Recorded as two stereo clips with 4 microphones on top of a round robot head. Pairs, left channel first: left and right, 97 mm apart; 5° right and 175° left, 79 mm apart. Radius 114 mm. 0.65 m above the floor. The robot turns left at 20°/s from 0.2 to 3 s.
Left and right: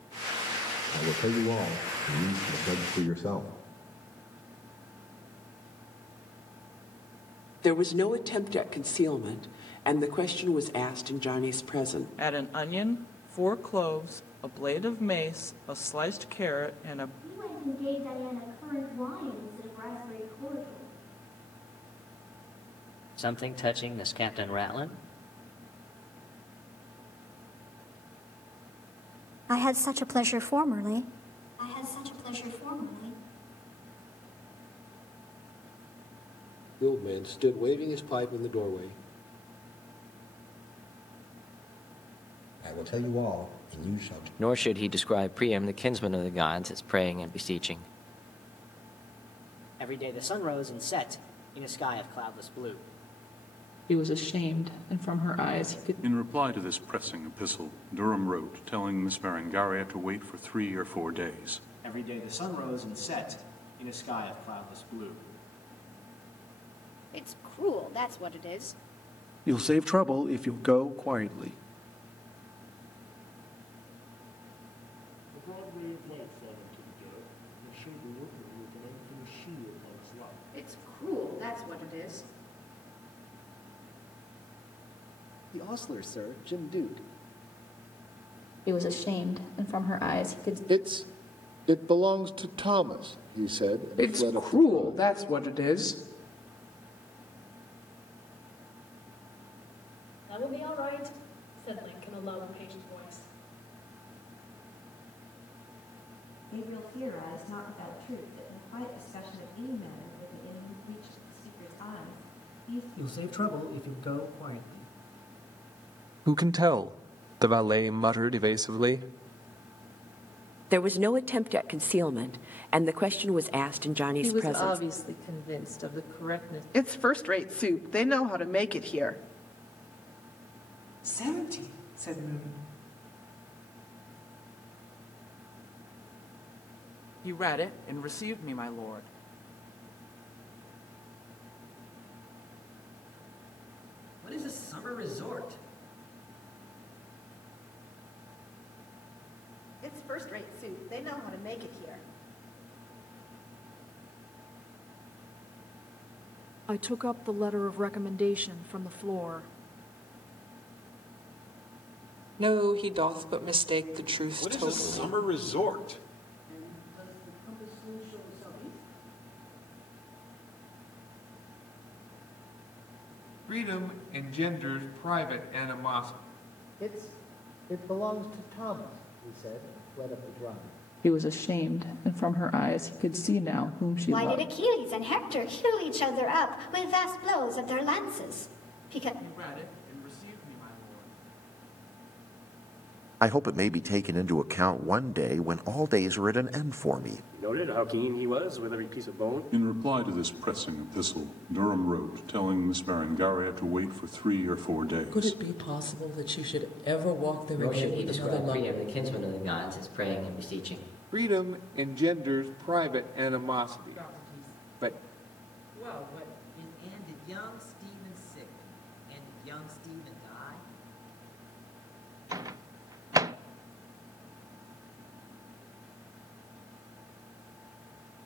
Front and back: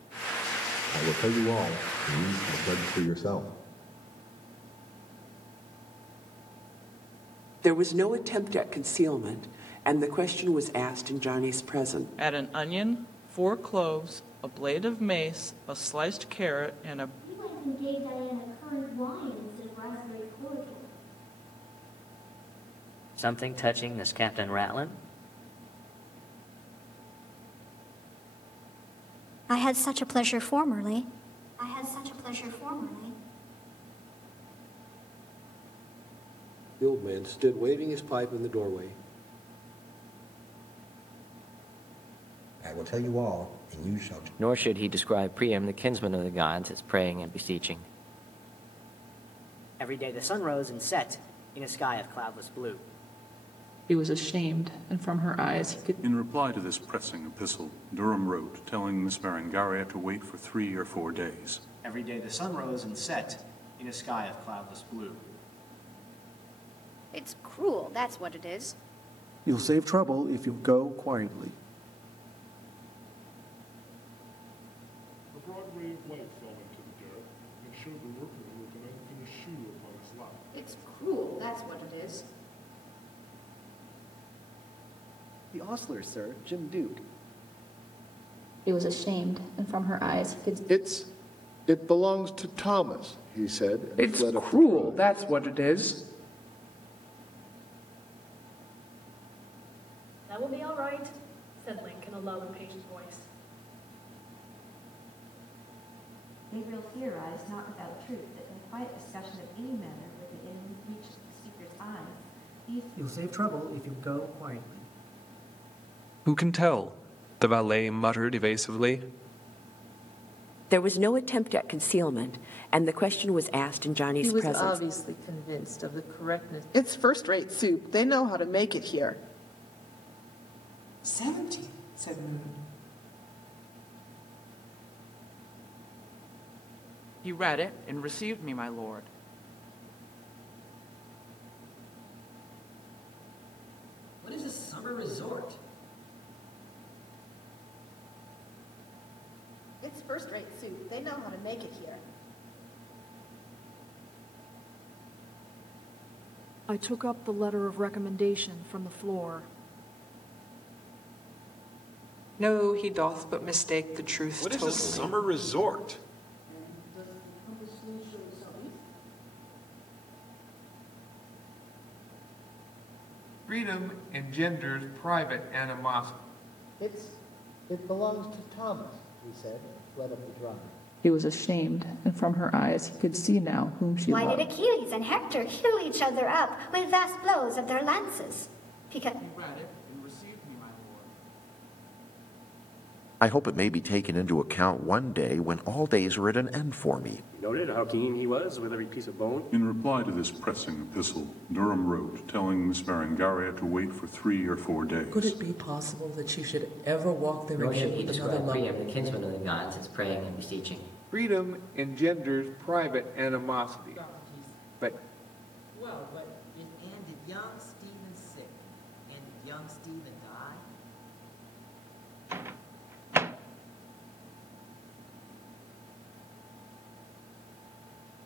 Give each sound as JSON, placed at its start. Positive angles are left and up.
{"t": 0.9, "sound": "a man speaking", "azimuth_deg": 70, "distance_m": 1.9}
{"t": 7.6, "sound": "a woman speaking", "azimuth_deg": 125, "distance_m": 2.0}
{"t": 12.2, "sound": "a woman speaking", "azimuth_deg": 105, "distance_m": 1.1}
{"t": 17.2, "sound": "a woman speaking", "azimuth_deg": 15, "distance_m": 8.5}
{"t": 23.2, "sound": "a man speaking", "azimuth_deg": 55, "distance_m": 1.4}
{"t": 29.5, "sound": "a woman speaking", "azimuth_deg": -85, "distance_m": 0.8}
{"t": 31.6, "sound": "a woman speaking", "azimuth_deg": 105, "distance_m": 7.5}
{"t": 36.8, "sound": "a man speaking", "azimuth_deg": 120, "distance_m": 2.0}
{"t": 42.6, "sound": "a man speaking", "azimuth_deg": 125, "distance_m": 4.0}
{"t": 44.4, "sound": "a man speaking", "azimuth_deg": 170, "distance_m": 0.6}
{"t": 49.8, "sound": "a man speaking", "azimuth_deg": 60, "distance_m": 1.7}
{"t": 53.9, "sound": "a woman speaking", "azimuth_deg": 90, "distance_m": 1.9}
{"t": 56.0, "sound": "a man speaking", "azimuth_deg": -150, "distance_m": 1.2}
{"t": 61.8, "sound": "a man speaking", "azimuth_deg": 85, "distance_m": 5.0}
{"t": 67.1, "sound": "a woman speaking", "azimuth_deg": 80, "distance_m": 1.3}
{"t": 69.5, "sound": "a man speaking", "azimuth_deg": -170, "distance_m": 0.9}
{"t": 75.3, "sound": "a man speaking", "azimuth_deg": 65, "distance_m": 6.0}
{"t": 80.5, "sound": "a woman speaking", "azimuth_deg": 30, "distance_m": 9.0}
{"t": 85.5, "sound": "a man speaking", "azimuth_deg": 110, "distance_m": 1.9}
{"t": 88.7, "sound": "a woman speaking", "azimuth_deg": 130, "distance_m": 2.0}
{"t": 90.7, "sound": "a man speaking", "azimuth_deg": -100, "distance_m": 1.3}
{"t": 94.0, "sound": "a woman speaking", "azimuth_deg": 60, "distance_m": 1.6}
{"t": 100.3, "sound": "a woman speaking", "azimuth_deg": 105, "distance_m": 4.5}
{"t": 106.5, "sound": "a woman speaking", "azimuth_deg": 75, "distance_m": 6.5}
{"t": 113.0, "sound": "a man speaking", "azimuth_deg": 125, "distance_m": 3.5}
{"t": 116.3, "sound": "a man speaking", "azimuth_deg": -95, "distance_m": 0.6}
{"t": 120.7, "sound": "a woman speaking", "azimuth_deg": -40, "distance_m": 0.7}
{"t": 124.2, "sound": "a woman speaking", "azimuth_deg": 35, "distance_m": 1.8}
{"t": 126.7, "sound": "a woman speaking", "azimuth_deg": 15, "distance_m": 1.0}
{"t": 131.0, "sound": "a woman speaking", "azimuth_deg": 25, "distance_m": 6.5}
{"t": 137.2, "sound": "a woman speaking", "azimuth_deg": 65, "distance_m": 1.2}
{"t": 144.2, "sound": "a man speaking", "azimuth_deg": 15, "distance_m": 8.5}
{"t": 149.8, "sound": "a woman speaking", "azimuth_deg": 25, "distance_m": 4.0}
{"t": 156.7, "sound": "a woman speaking", "azimuth_deg": -145, "distance_m": 0.9}
{"t": 162.4, "sound": "a woman speaking", "azimuth_deg": -105, "distance_m": 1.6}
{"t": 164.4, "sound": "a man speaking", "azimuth_deg": 75, "distance_m": 2.5}
{"t": 166.5, "sound": "a man speaking", "azimuth_deg": 25, "distance_m": 8.0}
{"t": 173.5, "sound": "a man speaking", "azimuth_deg": 65, "distance_m": 4.0}
{"t": 176.8, "sound": "a man speaking", "azimuth_deg": 20, "distance_m": 3.0}
{"t": 181.0, "sound": "a woman speaking", "azimuth_deg": 35, "distance_m": 1.0}
{"t": 184.1, "sound": "a woman speaking", "azimuth_deg": 60, "distance_m": 4.0}
{"t": 189.2, "sound": "a woman speaking", "azimuth_deg": 35, "distance_m": 8.5}
{"t": 193.2, "sound": "a man speaking", "azimuth_deg": -50, "distance_m": 0.6}
{"t": 197.3, "sound": "a man speaking", "azimuth_deg": -45, "distance_m": 1.6}
{"t": 199.5, "sound": "a man speaking", "azimuth_deg": -65, "distance_m": 1.5}
{"t": 205.1, "sound": "a woman speaking", "azimuth_deg": 125, "distance_m": 3.5}
{"t": 207.6, "sound": "a man speaking", "azimuth_deg": 60, "distance_m": 9.0}
{"t": 211.1, "sound": "a man speaking", "azimuth_deg": -120, "distance_m": 1.1}
{"t": 213.9, "sound": "a man speaking", "azimuth_deg": 20, "distance_m": 10.0}
{"t": 216.8, "sound": "a man speaking", "azimuth_deg": 40, "distance_m": 8.0}
{"t": 222.3, "sound": "a microwave", "azimuth_deg": -135, "distance_m": 0.6}